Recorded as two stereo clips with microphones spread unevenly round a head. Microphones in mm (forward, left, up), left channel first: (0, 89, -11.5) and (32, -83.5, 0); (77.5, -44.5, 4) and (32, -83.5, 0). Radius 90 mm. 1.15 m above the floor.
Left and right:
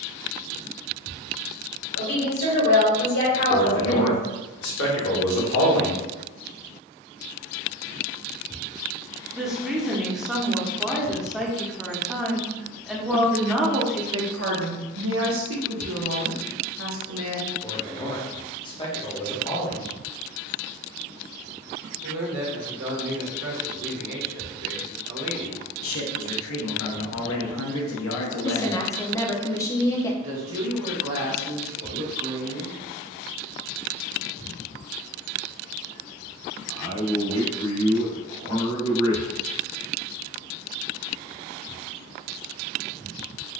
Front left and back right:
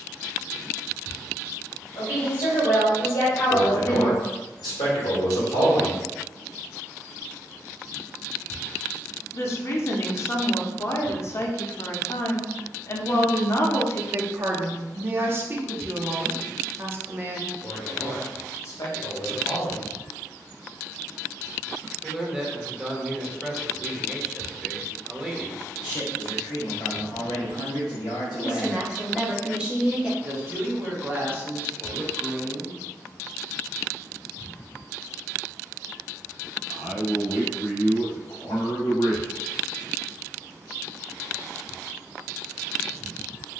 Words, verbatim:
Okay, he served it well because he had power over In the him. north, spectacle was appalling. This reasoning somewhat quieted Psyche for a time, and while the novelty... Beg pardon, may I speak with you a moment? asked the man. For in the north, spectacle was appalling. We learned that as the Don Nunez Press was leaving H yesterday, a lady... The ship was retreating from them, already hundreds of yards away. Mister Max will never commission me again. Does Judy wear glasses or look green? I will wait for you at the corner of the bridge.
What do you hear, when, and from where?
1.9 s a woman speaking: 85° left, 1.8 m
3.5 s a man speaking: 80° left, 1.3 m
9.3 s a woman speaking: 10° left, 0.8 m
14.1 s a woman speaking: 90° right, 0.9 m
17.6 s a man speaking: 50° left, 0.9 m
22.0 s a man speaking: 65° right, 1.2 m
25.8 s a man speaking: 100° left, 0.9 m
28.4 s a woman speaking: 160° left, 0.5 m
30.2 s a woman speaking: 85° right, 1.3 m
36.7 s a man speaking: 110° left, 1.4 m